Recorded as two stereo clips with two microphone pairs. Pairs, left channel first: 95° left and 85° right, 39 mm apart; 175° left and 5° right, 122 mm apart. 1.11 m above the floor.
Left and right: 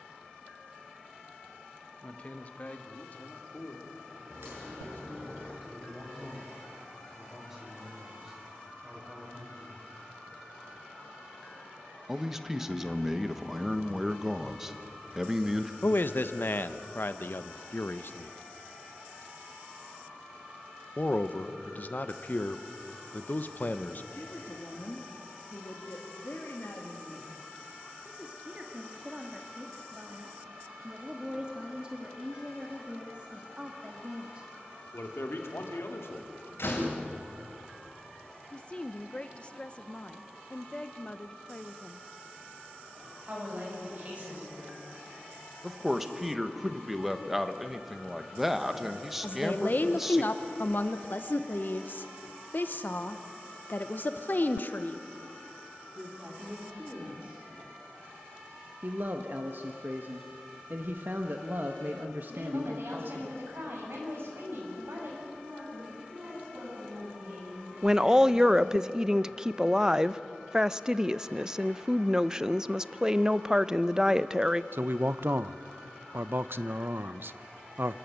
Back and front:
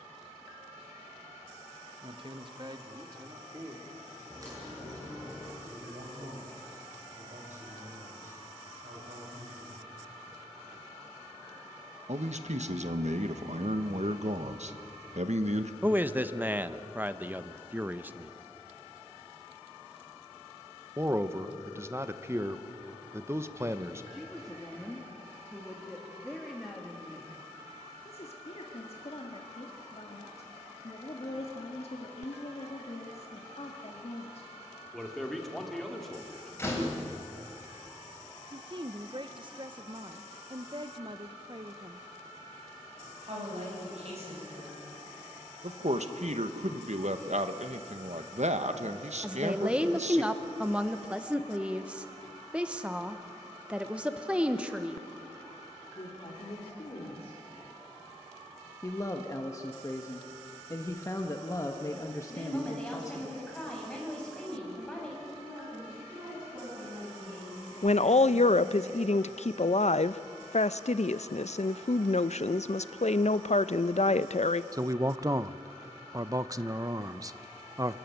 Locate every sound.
2.0 s a man speaking: 35° left, 0.9 m; by 5.3 s 55° left, 4 m
4.3 s a crack: 65° right, 9 m
5.6 s a man speaking: 10° right, 7.5 m
12.1 s a man speaking: 5° right, 1.1 m
15.8 s a man speaking: 70° left, 0.7 m
21.0 s a man speaking: 60° left, 0.9 m
24.1 s a woman speaking: 85° left, 2 m
28.1 s a woman speaking: 150° right, 1.7 m
34.9 s a man speaking: 85° left, 2.5 m
36.6 s a door slam: 105° left, 5 m
38.5 s a woman speaking: 35° left, 0.9 m
43.2 s a woman speaking: 40° right, 7 m
45.6 s a man speaking: 5° right, 1.2 m
49.2 s a woman speaking: 70° left, 0.9 m
56.0 s a woman speaking: 145° right, 2.5 m
58.8 s a man speaking: 120° right, 1.1 m
62.3 s a woman speaking: 100° right, 6.5 m
65.2 s a woman speaking: 60° right, 9 m
67.8 s a woman speaking: 160° right, 0.5 m
74.7 s a man speaking: 65° right, 0.5 m